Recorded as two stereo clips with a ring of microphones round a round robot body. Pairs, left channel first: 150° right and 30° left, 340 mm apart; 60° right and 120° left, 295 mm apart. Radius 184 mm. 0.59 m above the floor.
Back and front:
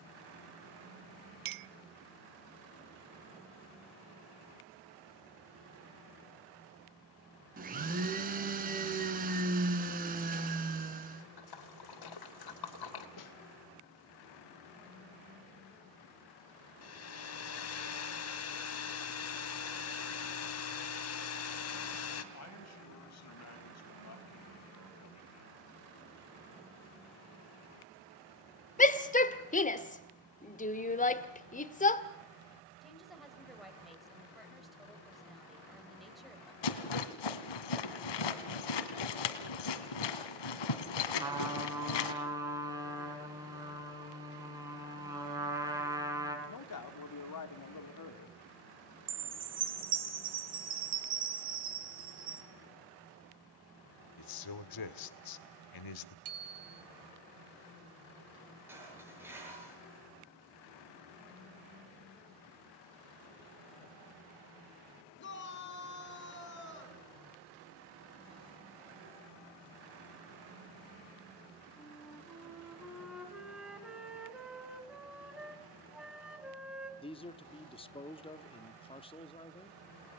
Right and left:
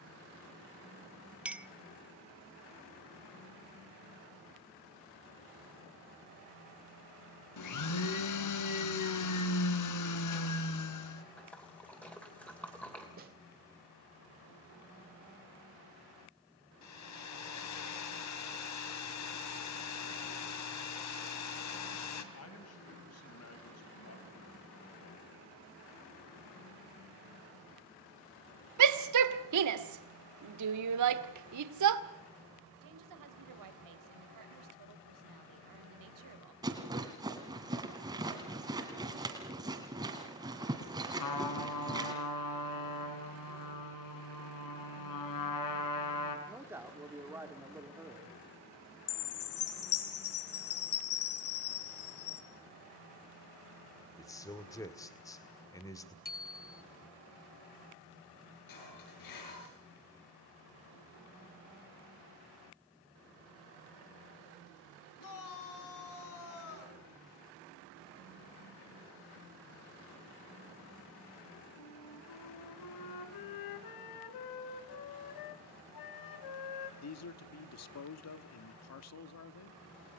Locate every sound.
1.4 s a clink: 35° left, 0.9 m
7.6 s a blender: 35° right, 2 m
11.4 s a splash: 145° right, 3 m
13.2 s a snare drum: straight behind, 2 m
16.8 s a hair dryer: 100° right, 2.5 m
22.3 s a man speaking: 105° right, 4 m
28.8 s a shout: 145° left, 1.8 m
32.8 s a woman speaking: 120° left, 3.5 m
36.6 s a rattle: 160° right, 2 m
41.1 s a trumpet: 50° right, 5.5 m
46.5 s a man speaking: 160° right, 2 m
49.1 s a chime: 35° right, 3 m
54.2 s a man speaking: 140° right, 1.8 m
56.2 s a bicycle bell: straight ahead, 2.5 m
58.7 s dishes clattering: 55° right, 8 m
65.2 s a shout: 90° right, 6.5 m
71.8 s a flute: 60° right, 1.7 m
77.0 s a man speaking: 80° right, 1.1 m